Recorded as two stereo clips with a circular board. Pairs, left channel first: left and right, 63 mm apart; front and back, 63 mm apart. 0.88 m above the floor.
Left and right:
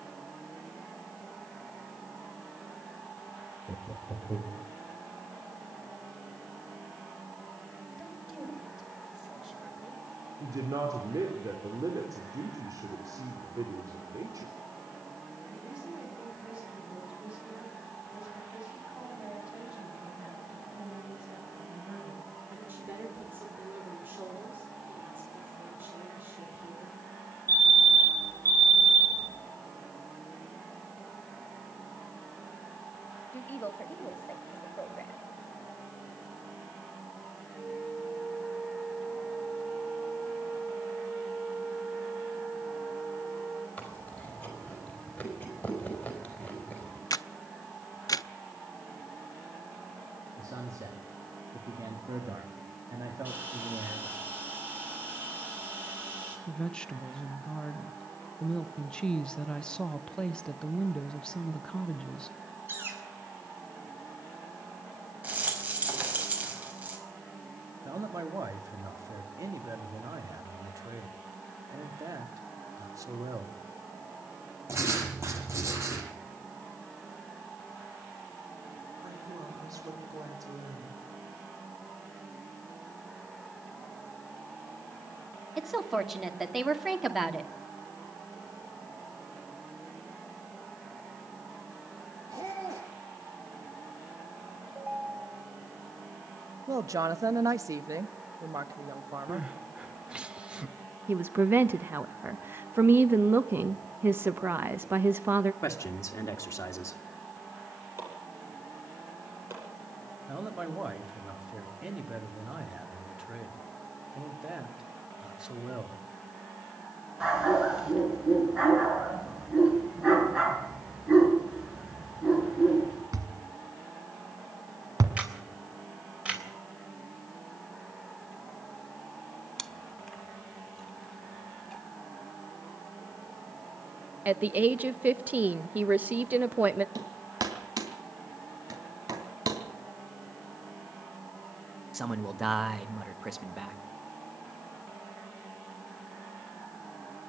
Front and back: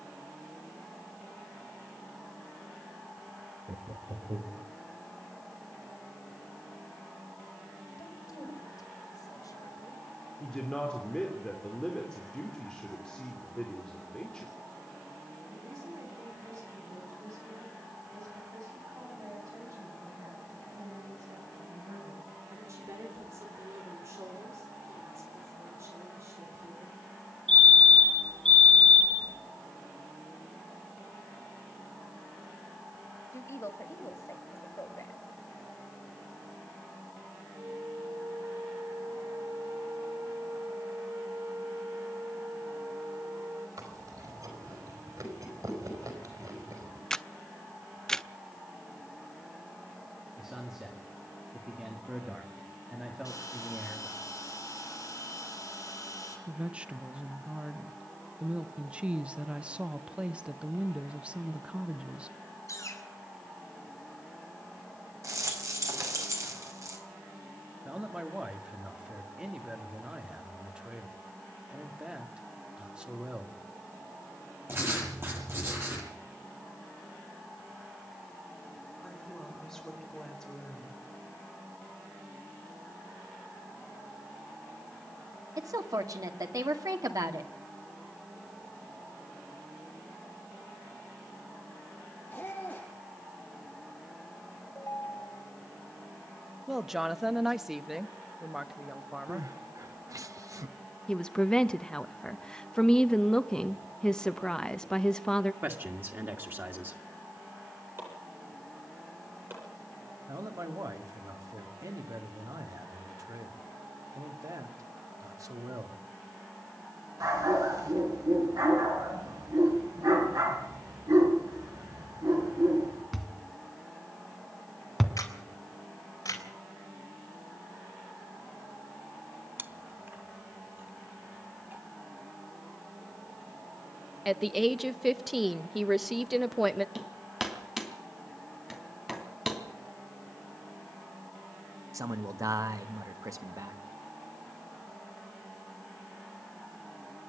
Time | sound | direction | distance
3.7 | laughter | 175° right | 0.8 m
8.0 | a woman speaking | 10° right | 6 m
10.4 | a man speaking | 80° right | 3.5 m
15.5 | a woman speaking | 160° right | 7.5 m
22.5 | a woman speaking | 145° right | 3.5 m
27.5 | a fire alarm | 80° right | 6 m
33.3 | a woman speaking | 35° left | 1.7 m
37.5 | a flute | 170° right | 2.5 m
43.8 | chewing | 160° left | 5 m
47.1 | a camera shutter | 80° left | 0.6 m
50.4 | a man speaking | 100° right | 2 m
53.2 | a bell | 30° right | 6.5 m
56.5 | a woman speaking | 150° left | 0.8 m
62.7 | a bird | 35° right | 4 m
65.2 | a rattle | 150° right | 4 m
67.8 | a man speaking | 110° right | 1.8 m
74.7 | writing | 130° right | 7.5 m
79.0 | a woman speaking | 85° right | 4 m
85.6 | a woman speaking | 175° right | 1.9 m
92.3 | a squeak | 70° right | 10 m
94.8 | a ringtone | 30° right | 4 m
96.7 | a woman speaking | 100° right | 0.9 m
99.3 | crying | 160° right | 0.9 m
101.1 | a woman speaking | 75° right | 0.9 m
105.6 | a man speaking | 130° left | 1.6 m
108.0 | chopping | 135° right | 9.5 m
110.3 | a man speaking | 165° right | 1.8 m
117.2 | a dog barking | 165° right | 4.5 m
123.1 | a thud | 90° right | 1.6 m
125.2 | a camera shutter | 20° right | 3.5 m
129.6 | chewing | 165° left | 0.5 m
134.2 | a woman speaking | 100° right | 0.6 m
136.9 | hammering | 95° right | 2.5 m
141.9 | a man speaking | 175° right | 1.2 m